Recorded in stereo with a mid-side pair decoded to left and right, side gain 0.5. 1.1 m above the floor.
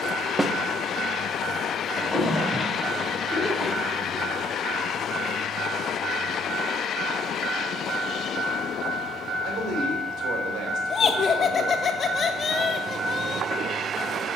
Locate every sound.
0.4 s a snare drum: 20° right, 1.0 m
2.0 s a splash: 15° left, 4 m
9.4 s a man speaking: 65° right, 3 m
10.9 s laughter: 40° left, 1.3 m